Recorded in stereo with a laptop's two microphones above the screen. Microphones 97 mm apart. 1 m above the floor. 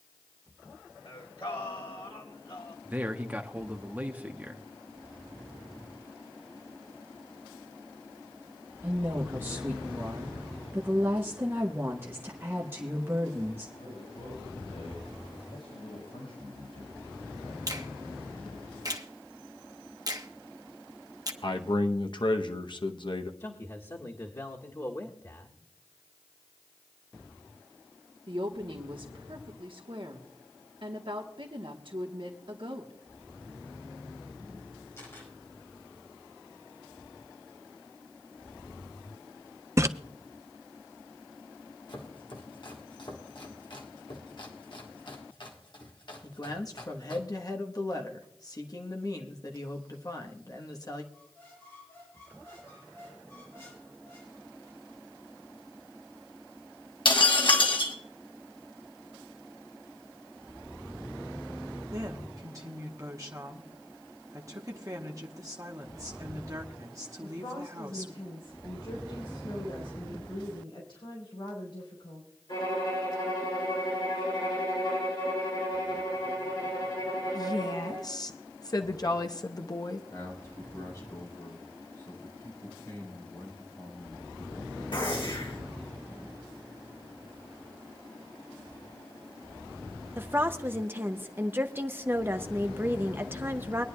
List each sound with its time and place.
1.1 s singing: 65° left (ahead or behind), 1.7 m
2.9 s a man speaking: 15° right (ahead or behind), 0.7 m
8.8 s a woman speaking: 25° right (ahead or behind), 0.9 m
13.8 s a man speaking: 85° left, 5 m
17.7 s a finger snap: 40° right (ahead or behind), 0.9 m
21.4 s a man speaking: 55° left (ahead or behind), 0.8 m
23.4 s a man speaking: 40° left (ahead or behind), 1.4 m
28.3 s a woman speaking: 60° right (ahead or behind), 1.2 m
35.0 s a camera shutter: 25° left (ahead or behind), 6 m
39.8 s a splash: 30° right (ahead or behind), 0.5 m
41.9 s chopping: 55° left (ahead or behind), 1.5 m
46.2 s a man speaking: 40° left (ahead or behind), 1.1 m
51.1 s a squeak: 30° left (ahead or behind), 3.5 m
57.0 s breaking glass: 60° left (ahead or behind), 1.4 m
61.9 s a woman speaking: 35° right (ahead or behind), 1.0 m
67.2 s a woman speaking: 60° left (ahead or behind), 3.5 m
72.5 s a violin: 50° left (ahead or behind), 4 m
77.3 s a woman speaking: 40° left (ahead or behind), 0.7 m
80.1 s a man speaking: 40° left (ahead or behind), 4 m
84.9 s a gunshot: 65° left (ahead or behind), 2.5 m
90.2 s a woman speaking: 25° right (ahead or behind), 0.6 m